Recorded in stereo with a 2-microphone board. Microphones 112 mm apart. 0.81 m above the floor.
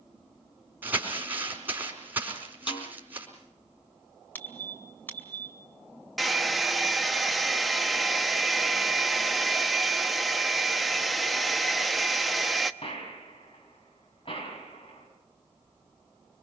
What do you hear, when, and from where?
0.8 s crumpling: 15° right (ahead or behind), 4.5 m
2.7 s a snare drum: 50° left (ahead or behind), 1.3 m
4.3 s a squeak: 20° left (ahead or behind), 2 m
6.2 s a hair dryer: centre (ahead or behind), 0.8 m
12.8 s a gunshot: 55° left (ahead or behind), 4.5 m